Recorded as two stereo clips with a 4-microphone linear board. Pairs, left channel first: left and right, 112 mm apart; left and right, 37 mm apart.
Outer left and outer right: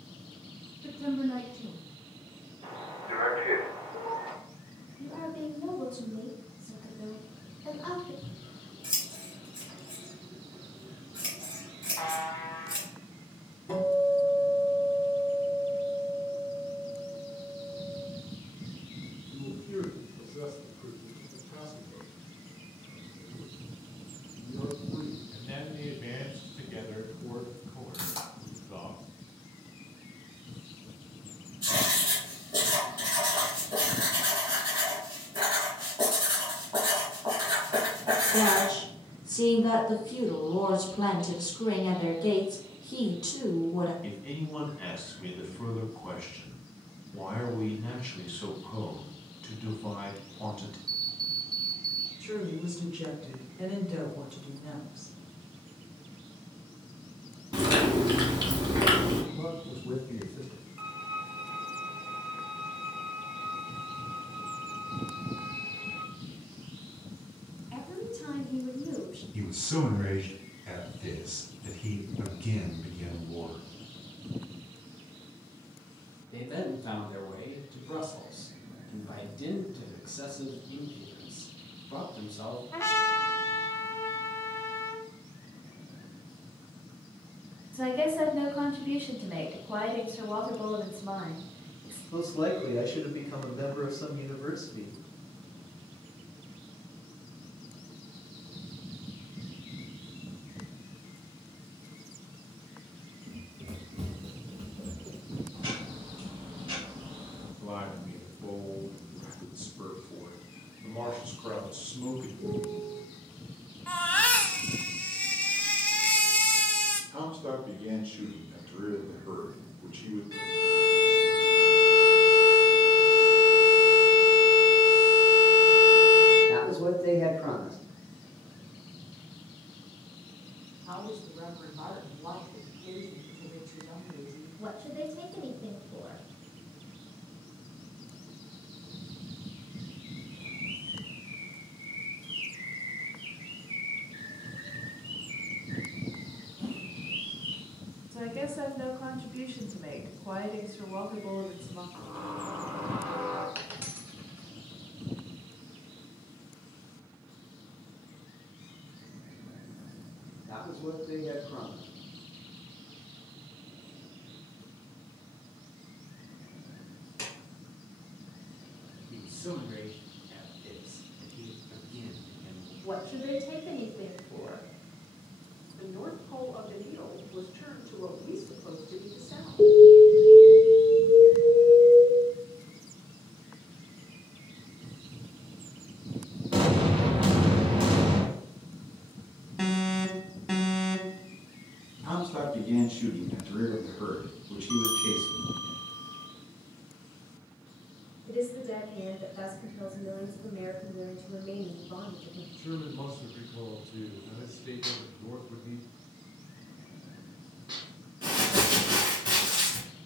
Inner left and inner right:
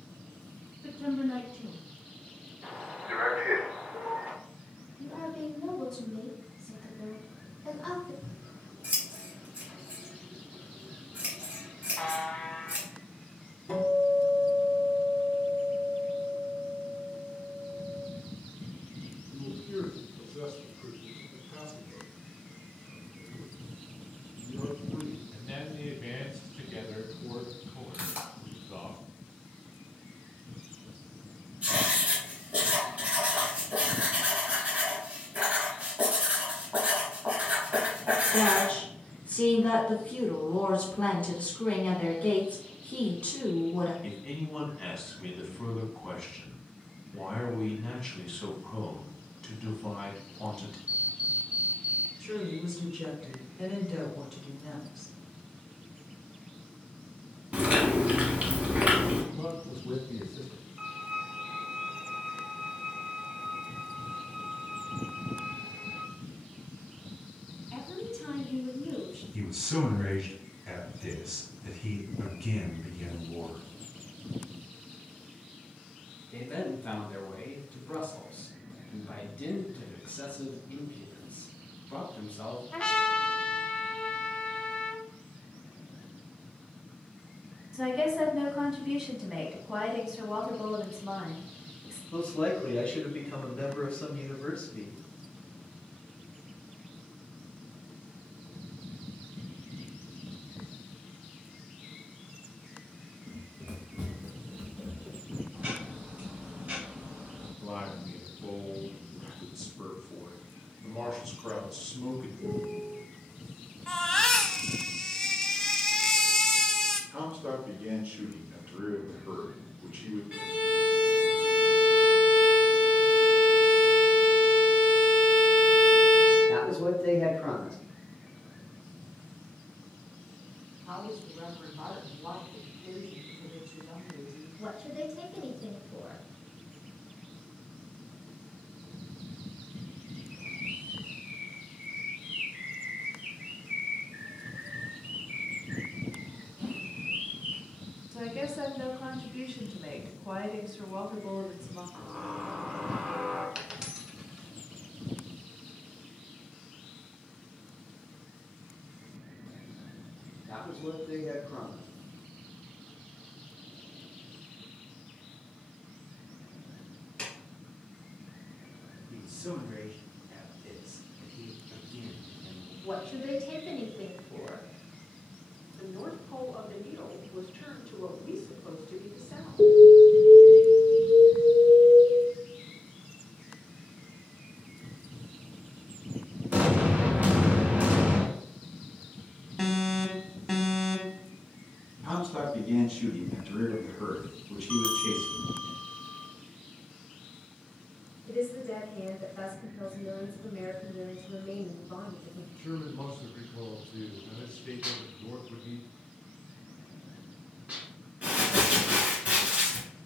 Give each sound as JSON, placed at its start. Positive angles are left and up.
{"t": 0.8, "sound": "a woman speaking", "side_deg": -40, "distance_m": 2.5}
{"t": 2.6, "sound": "a man speaking", "side_deg": -65, "distance_m": 2.5}
{"t": 5.0, "sound": "a woman speaking", "side_deg": 15, "distance_m": 1.7}
{"t": 8.2, "sound": "scissors", "side_deg": -50, "distance_m": 2.0}
{"t": 12.0, "sound": "a buzzer", "side_deg": 35, "distance_m": 1.1}
{"t": 13.7, "sound": "a guitar", "side_deg": 20, "distance_m": 1.6}
{"t": 19.3, "sound": "a man speaking", "side_deg": 35, "distance_m": 2.0}
{"t": 25.3, "sound": "a man speaking", "side_deg": 15, "distance_m": 1.3}
{"t": 27.9, "sound": "a pop", "side_deg": -60, "distance_m": 2.5}
{"t": 31.6, "sound": "writing", "side_deg": -45, "distance_m": 2.5}
{"t": 38.3, "sound": "a woman speaking", "side_deg": 40, "distance_m": 1.9}
{"t": 44.0, "sound": "a man speaking", "side_deg": 10, "distance_m": 1.7}
{"t": 50.9, "sound": "an alarm clock", "side_deg": -45, "distance_m": 0.6}
{"t": 52.2, "sound": "a woman speaking", "side_deg": -5, "distance_m": 2.0}
{"t": 57.5, "sound": "chewing", "side_deg": -45, "distance_m": 1.1}
{"t": 59.3, "sound": "a man speaking", "side_deg": -15, "distance_m": 1.4}
{"t": 60.8, "sound": "a violin", "side_deg": -10, "distance_m": 0.7}
{"t": 67.7, "sound": "a woman speaking", "side_deg": 5, "distance_m": 1.5}
{"t": 69.3, "sound": "a man speaking", "side_deg": -15, "distance_m": 1.7}
{"t": 76.3, "sound": "a man speaking", "side_deg": 45, "distance_m": 1.5}
{"t": 82.7, "sound": "a trumpet", "side_deg": 25, "distance_m": 0.5}
{"t": 87.7, "sound": "a woman speaking", "side_deg": -15, "distance_m": 1.5}
{"t": 92.1, "sound": "a man speaking", "side_deg": 35, "distance_m": 1.5}
{"t": 103.3, "sound": "running footsteps", "side_deg": -60, "distance_m": 0.6}
{"t": 105.5, "sound": "ticking", "side_deg": -50, "distance_m": 2.5}
{"t": 107.6, "sound": "a man speaking", "side_deg": -10, "distance_m": 1.3}
{"t": 112.4, "sound": "a piano", "side_deg": -60, "distance_m": 1.6}
{"t": 113.9, "sound": "a baby crying", "side_deg": 15, "distance_m": 0.5}
{"t": 117.1, "sound": "a man speaking", "side_deg": -60, "distance_m": 2.0}
{"t": 120.3, "sound": "a violin", "side_deg": -40, "distance_m": 1.5}
{"t": 126.5, "sound": "a man speaking", "side_deg": 20, "distance_m": 1.3}
{"t": 130.8, "sound": "a woman speaking", "side_deg": -35, "distance_m": 1.5}
{"t": 134.6, "sound": "a woman speaking", "side_deg": -20, "distance_m": 1.7}
{"t": 140.3, "sound": "a bird", "side_deg": -75, "distance_m": 2.5}
{"t": 146.6, "sound": "a whoosh", "side_deg": -35, "distance_m": 0.9}
{"t": 148.1, "sound": "a woman speaking", "side_deg": -25, "distance_m": 1.0}
{"t": 151.9, "sound": "a squeak", "side_deg": -20, "distance_m": 1.3}
{"t": 153.6, "sound": "a dropped coin", "side_deg": -20, "distance_m": 0.9}
{"t": 160.5, "sound": "a man speaking", "side_deg": 25, "distance_m": 1.2}
{"t": 167.2, "sound": "a clap", "side_deg": 25, "distance_m": 2.5}
{"t": 169.1, "sound": "a man speaking", "side_deg": -15, "distance_m": 1.6}
{"t": 172.8, "sound": "a woman speaking", "side_deg": 20, "distance_m": 1.1}
{"t": 175.8, "sound": "a woman speaking", "side_deg": 25, "distance_m": 1.3}
{"t": 179.6, "sound": "an alarm", "side_deg": -10, "distance_m": 2.5}
{"t": 186.5, "sound": "an explosion", "side_deg": -60, "distance_m": 1.0}
{"t": 189.6, "sound": "an alarm", "side_deg": 0, "distance_m": 0.7}
{"t": 192.0, "sound": "a man speaking", "side_deg": -5, "distance_m": 1.6}
{"t": 194.7, "sound": "a bell", "side_deg": 30, "distance_m": 0.6}
{"t": 198.3, "sound": "a woman speaking", "side_deg": 45, "distance_m": 2.0}
{"t": 202.6, "sound": "a man speaking", "side_deg": 30, "distance_m": 1.3}
{"t": 204.8, "sound": "dishes clattering", "side_deg": -45, "distance_m": 1.2}
{"t": 208.2, "sound": "crumpling", "side_deg": -45, "distance_m": 1.9}